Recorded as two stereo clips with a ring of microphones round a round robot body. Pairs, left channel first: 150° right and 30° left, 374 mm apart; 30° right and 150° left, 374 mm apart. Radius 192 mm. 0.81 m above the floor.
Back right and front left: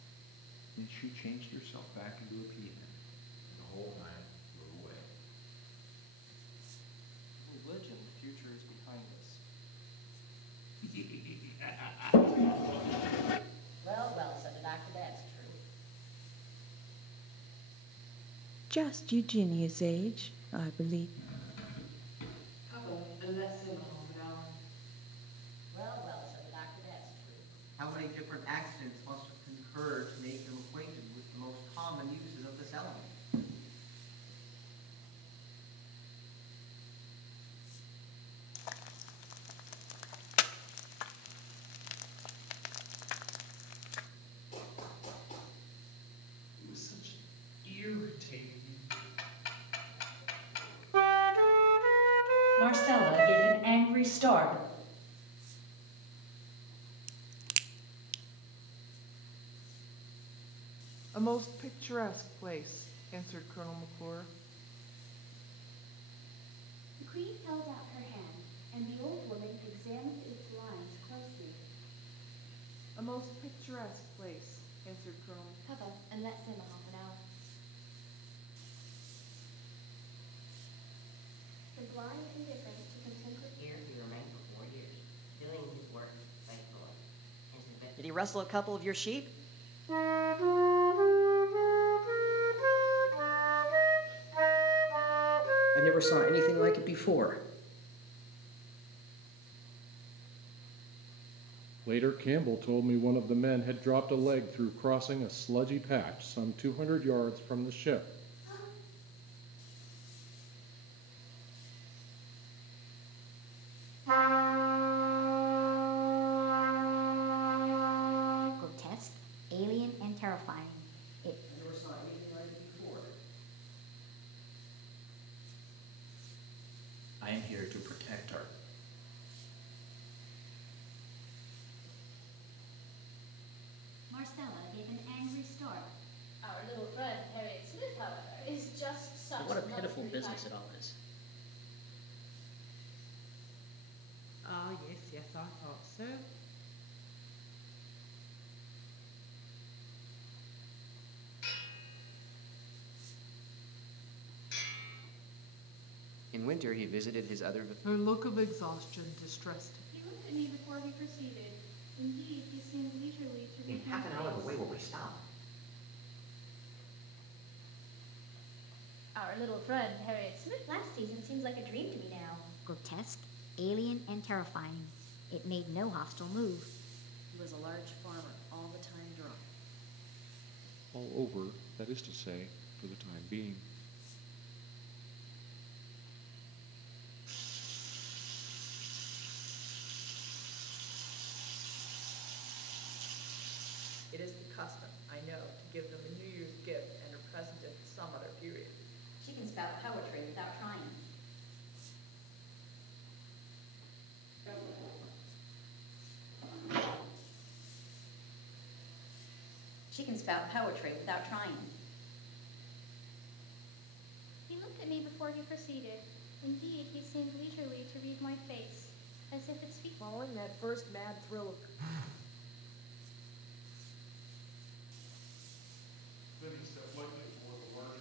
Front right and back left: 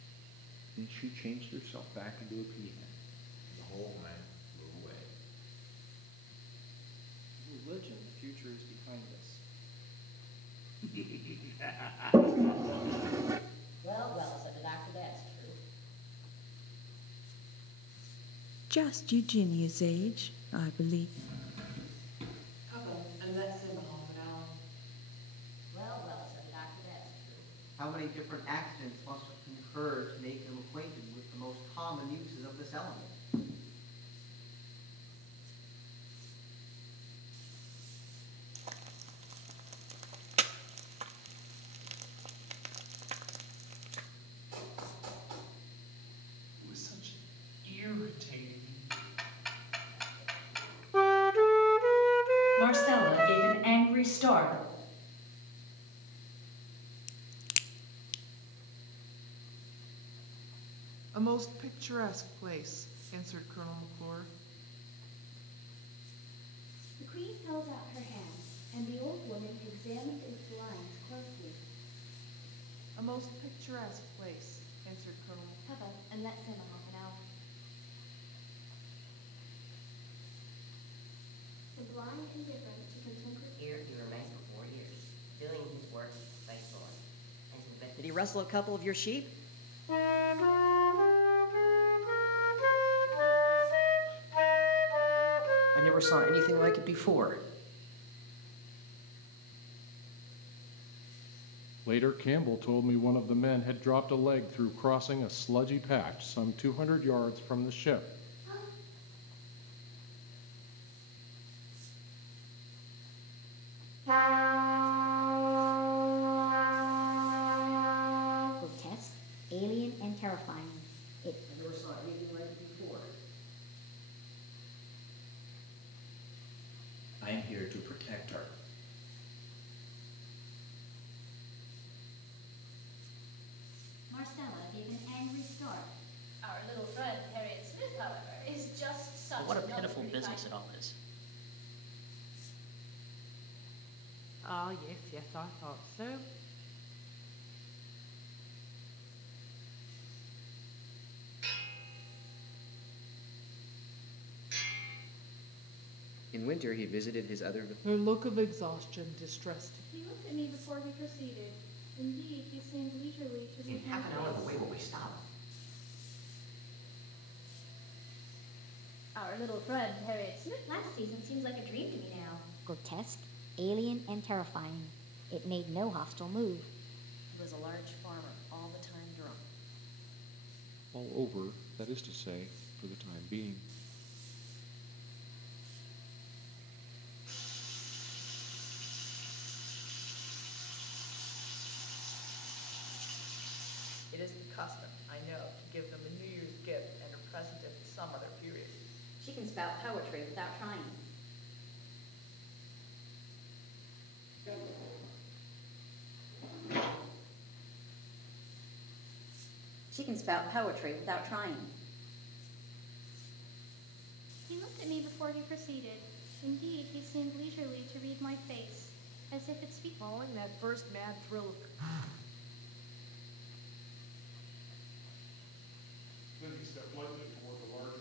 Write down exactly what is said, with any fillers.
And she changed herself back into a peahen. The whole night flew away. Religion, the future is behind us. Well, well, said the doctor, that's true. Just Eugenia's age, I believe. Couple, less than a half an hour. Well, well, said the doctor, that's true. How many different accidents must have concurred to make him acquainted with the most common uses of the cellium? It was such irritating. Marcella gave an angry start. A most picturesque place, answered Colonel McClure. The Queen held out her hand, and the old woman examined its lines closely. A most picturesque place, answered Colonel McClure. Cover, and let's him a half an hour. From blind indifferent to contemporary. Here he remained for four years, doing his work faithfully. And his Did he rustle a couple of your sheep? I never saw anything like it before. Later, Campbell told me one of the men had dropped a leg through crossing a sludgy patch some two hundred yards from the ship. Grotesque, alien, and terrifying. It I never saw anything like it before. I am here to protect her. Marcella gave an angry start. Our little friend, Harriet Smith, however, is just such but what a pitiful business it all is. Ah, yes, yes, I thought so. In winter, he visited his other... Her look of exhaustion distressed him. He looked at me before we proceeded. Indeed, he seemed leisurely to be... In half an hour, the way will be stopped. Our little friend, Harriet Smith. Last season seems like a dream to me now. Grotesque, alien, and terrifying. It made no hostile move. He was a large farmer, all the time drunk. All over, that is to say, for the time being. It is the custom, I know, to give them a New Year's gift and a present at some other period. She can spout poetry without trying. She can spout poetry without trying. He looked at me before he proceeded. Indeed, he seemed leisurely to read my face, as if its feet... Following that first mad thrill of... Then he stepped lightly toward the larger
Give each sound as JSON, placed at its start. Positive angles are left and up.
{"t": 0.8, "sound": "a man speaking", "azimuth_deg": -170, "distance_m": 1.1}
{"t": 7.4, "sound": "a man speaking", "azimuth_deg": -145, "distance_m": 2.0}
{"t": 10.8, "sound": "laughter", "azimuth_deg": -110, "distance_m": 1.9}
{"t": 12.1, "sound": "a toilet flushing", "azimuth_deg": -130, "distance_m": 0.7}
{"t": 13.8, "sound": "a woman speaking", "azimuth_deg": 40, "distance_m": 6.5}
{"t": 18.7, "sound": "a woman speaking", "azimuth_deg": -65, "distance_m": 0.5}
{"t": 21.2, "sound": "cutlery clinking", "azimuth_deg": -135, "distance_m": 4.5}
{"t": 22.7, "sound": "a woman speaking", "azimuth_deg": 165, "distance_m": 8.0}
{"t": 25.7, "sound": "a woman speaking", "azimuth_deg": 10, "distance_m": 8.0}
{"t": 27.8, "sound": "a man speaking", "azimuth_deg": 60, "distance_m": 7.0}
{"t": 33.3, "sound": "a thud", "azimuth_deg": 55, "distance_m": 0.9}
{"t": 38.5, "sound": "frying", "azimuth_deg": -135, "distance_m": 0.7}
{"t": 44.5, "sound": "running footsteps", "azimuth_deg": 140, "distance_m": 6.5}
{"t": 46.6, "sound": "a woman speaking", "azimuth_deg": 145, "distance_m": 7.0}
{"t": 48.9, "sound": "ticking", "azimuth_deg": -120, "distance_m": 2.5}
{"t": 50.9, "sound": "a flute", "azimuth_deg": 60, "distance_m": 0.8}
{"t": 52.6, "sound": "a woman speaking", "azimuth_deg": 10, "distance_m": 5.0}
{"t": 57.1, "sound": "a crack", "azimuth_deg": 0, "distance_m": 0.5}
{"t": 61.1, "sound": "a woman speaking", "azimuth_deg": 125, "distance_m": 1.3}
{"t": 67.0, "sound": "a woman speaking", "azimuth_deg": 40, "distance_m": 7.0}
{"t": 73.0, "sound": "a woman speaking", "azimuth_deg": 125, "distance_m": 1.4}
{"t": 75.7, "sound": "a woman speaking", "azimuth_deg": 0, "distance_m": 1.9}
{"t": 81.8, "sound": "a woman speaking", "azimuth_deg": 20, "distance_m": 6.5}
{"t": 83.6, "sound": "a man speaking", "azimuth_deg": 175, "distance_m": 4.0}
{"t": 88.0, "sound": "a man speaking", "azimuth_deg": -60, "distance_m": 0.8}
{"t": 89.9, "sound": "a flute", "azimuth_deg": -50, "distance_m": 1.3}
{"t": 95.8, "sound": "a man speaking", "azimuth_deg": 150, "distance_m": 1.4}
{"t": 101.9, "sound": "a man speaking", "azimuth_deg": -30, "distance_m": 0.6}
{"t": 108.4, "sound": "a gasp", "azimuth_deg": -175, "distance_m": 9.0}
{"t": 114.1, "sound": "a trumpet", "azimuth_deg": 80, "distance_m": 6.0}
{"t": 118.6, "sound": "a woman speaking", "azimuth_deg": 40, "distance_m": 1.2}
{"t": 121.5, "sound": "a man speaking", "azimuth_deg": -155, "distance_m": 9.0}
{"t": 127.2, "sound": "a man speaking", "azimuth_deg": 35, "distance_m": 2.0}
{"t": 134.1, "sound": "a woman speaking", "azimuth_deg": 0, "distance_m": 9.0}
{"t": 136.4, "sound": "a woman speaking", "azimuth_deg": 135, "distance_m": 6.0}
{"t": 139.4, "sound": "a man speaking", "azimuth_deg": 150, "distance_m": 1.4}
{"t": 144.4, "sound": "a woman speaking", "azimuth_deg": -115, "distance_m": 1.1}
{"t": 151.4, "sound": "a bell", "azimuth_deg": -150, "distance_m": 9.0}
{"t": 156.3, "sound": "a man speaking", "azimuth_deg": 25, "distance_m": 1.0}
{"t": 157.8, "sound": "a woman speaking", "azimuth_deg": -145, "distance_m": 1.1}
{"t": 159.9, "sound": "a woman speaking", "azimuth_deg": 50, "distance_m": 6.5}
{"t": 163.7, "sound": "a man speaking", "azimuth_deg": 115, "distance_m": 3.5}
{"t": 169.2, "sound": "a woman speaking", "azimuth_deg": 50, "distance_m": 1.3}
{"t": 170.7, "sound": "a woman speaking", "azimuth_deg": 20, "distance_m": 3.5}
{"t": 172.7, "sound": "a woman speaking", "azimuth_deg": -145, "distance_m": 0.5}
{"t": 177.3, "sound": "a woman speaking", "azimuth_deg": -15, "distance_m": 1.9}
{"t": 180.9, "sound": "a man speaking", "azimuth_deg": 90, "distance_m": 0.8}
{"t": 187.3, "sound": "a running tap", "azimuth_deg": 60, "distance_m": 6.0}
{"t": 194.1, "sound": "a woman speaking", "azimuth_deg": -30, "distance_m": 2.5}
{"t": 199.2, "sound": "a woman speaking", "azimuth_deg": -120, "distance_m": 3.0}
{"t": 204.5, "sound": "a drawer", "azimuth_deg": 35, "distance_m": 7.5}
{"t": 209.9, "sound": "a woman speaking", "azimuth_deg": -130, "distance_m": 2.0}
{"t": 214.5, "sound": "a woman speaking", "azimuth_deg": -175, "distance_m": 1.4}
{"t": 220.0, "sound": "a woman speaking", "azimuth_deg": 130, "distance_m": 1.5}
{"t": 221.8, "sound": "a phone buzzing", "azimuth_deg": 95, "distance_m": 1.5}
{"t": 226.4, "sound": "a man speaking", "azimuth_deg": -105, "distance_m": 6.0}